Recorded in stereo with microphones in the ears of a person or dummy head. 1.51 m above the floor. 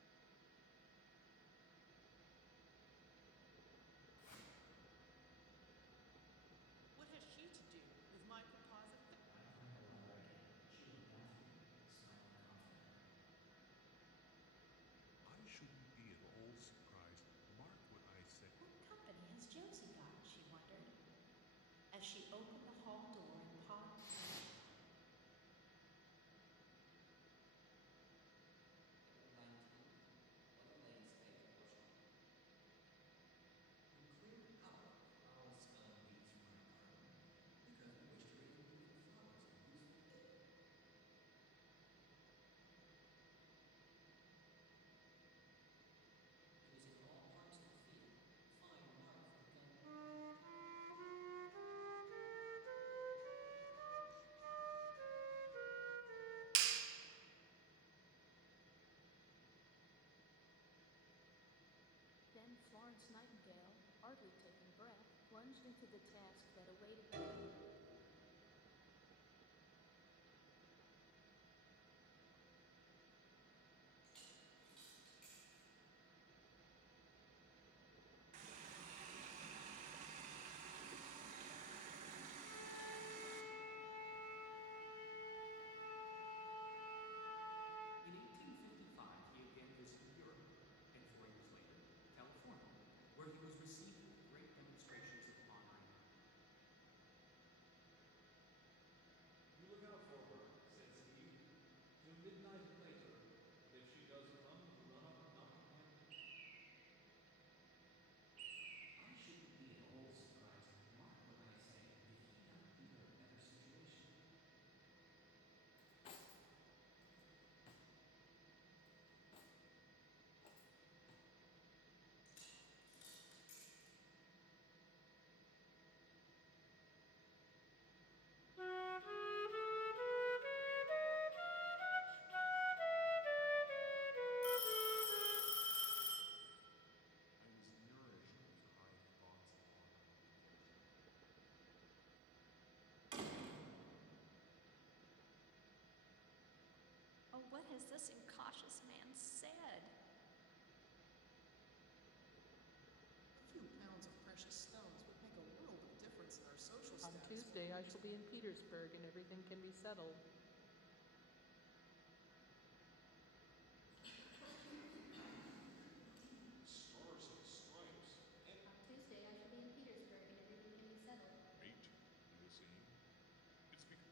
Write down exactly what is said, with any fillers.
What has she to do with my composite? I shouldn't be at all surprised. Mark what I said. What company has Josie got, she wondered, as she opened the hall door and paused. Then Florence Nightingale, hardly taking breath, plunged into the task that awaited her. In eighteen fifty-five, he again visited Europe, and four years later, California, where he was received with great demonstrations of honor. You look out for her, said Steve. Till midnight later, if she does come, you run up and knock on her. I shouldn't be at all surprised at Mark when I say that he cannot be in a better situation. Oh, what has this incautious man said? A few pounds of precious stones would make a world of difference in our social status. On Tuesday, I shall be in Petersburg, and everything can be settled. Stars and stripes. On Tuesday, I shall be in Petersburg, and everything can be settled. Eight, you will see. It's because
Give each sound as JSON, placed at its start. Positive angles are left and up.
{"t": 4.2, "sound": "a whoosh", "side_deg": 35, "distance_m": 2.0}
{"t": 7.0, "sound": "a woman speaking", "side_deg": -65, "distance_m": 0.9}
{"t": 9.2, "sound": "a man speaking", "side_deg": 80, "distance_m": 3.5}
{"t": 15.2, "sound": "a man speaking", "side_deg": 50, "distance_m": 0.5}
{"t": 18.6, "sound": "a woman speaking", "side_deg": -40, "distance_m": 1.4}
{"t": 24.0, "sound": "dripping", "side_deg": 20, "distance_m": 1.2}
{"t": 29.1, "sound": "a man speaking", "side_deg": -45, "distance_m": 6.0}
{"t": 33.9, "sound": "a man speaking", "side_deg": -55, "distance_m": 5.5}
{"t": 40.1, "sound": "a cowbell", "side_deg": 40, "distance_m": 3.0}
{"t": 46.6, "sound": "a man speaking", "side_deg": -60, "distance_m": 4.0}
{"t": 49.8, "sound": "a flute", "side_deg": -55, "distance_m": 0.8}
{"t": 56.5, "sound": "a clap", "side_deg": -50, "distance_m": 0.8}
{"t": 62.3, "sound": "a woman speaking", "side_deg": 20, "distance_m": 0.5}
{"t": 67.1, "sound": "a piano", "side_deg": -45, "distance_m": 2.5}
{"t": 74.0, "sound": "a dropped coin", "side_deg": 5, "distance_m": 6.0}
{"t": 78.3, "sound": "a running tap", "side_deg": -35, "distance_m": 0.9}
{"t": 82.4, "sound": "a flute", "side_deg": 50, "distance_m": 2.5}
{"t": 88.0, "sound": "a man speaking", "side_deg": 60, "distance_m": 1.9}
{"t": 94.9, "sound": "a piano", "side_deg": -80, "distance_m": 4.0}
{"t": 99.5, "sound": "a man speaking", "side_deg": -15, "distance_m": 1.9}
{"t": 106.1, "sound": "a bird", "side_deg": -40, "distance_m": 4.0}
{"t": 109.0, "sound": "a man speaking", "side_deg": -20, "distance_m": 2.5}
{"t": 115.8, "sound": "cutlery clinking", "side_deg": 25, "distance_m": 0.7}
{"t": 122.2, "sound": "a dropped coin", "side_deg": 65, "distance_m": 4.5}
{"t": 128.6, "sound": "a flute", "side_deg": 10, "distance_m": 0.6}
{"t": 134.4, "sound": "a phone ringing", "side_deg": 45, "distance_m": 1.8}
{"t": 137.4, "sound": "a man speaking", "side_deg": 75, "distance_m": 1.6}
{"t": 143.1, "sound": "a door slam", "side_deg": -30, "distance_m": 1.6}
{"t": 147.3, "sound": "a woman speaking", "side_deg": -60, "distance_m": 0.7}
{"t": 153.3, "sound": "a woman speaking", "side_deg": -80, "distance_m": 1.4}
{"t": 157.0, "sound": "a woman speaking", "side_deg": 15, "distance_m": 0.5}
{"t": 163.9, "sound": "throat clearing", "side_deg": 30, "distance_m": 2.5}
{"t": 166.6, "sound": "a man speaking", "side_deg": -20, "distance_m": 3.0}
{"t": 168.7, "sound": "a woman speaking", "side_deg": 45, "distance_m": 1.8}
{"t": 171.5, "sound": "a man speaking", "side_deg": 45, "distance_m": 0.9}